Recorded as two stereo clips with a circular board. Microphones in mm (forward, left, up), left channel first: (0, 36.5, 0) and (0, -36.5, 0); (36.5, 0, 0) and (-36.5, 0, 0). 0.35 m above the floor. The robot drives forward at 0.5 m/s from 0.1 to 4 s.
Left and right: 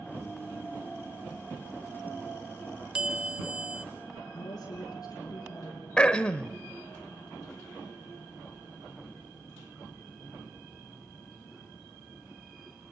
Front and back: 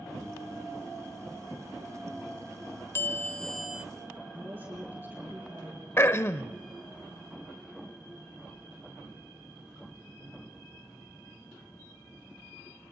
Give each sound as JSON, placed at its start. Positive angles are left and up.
{"t": 3.0, "sound": "a bell", "azimuth_deg": -20, "distance_m": 0.6}
{"t": 4.3, "sound": "a woman speaking", "azimuth_deg": 115, "distance_m": 5.5}
{"t": 6.0, "sound": "throat clearing", "azimuth_deg": 25, "distance_m": 0.8}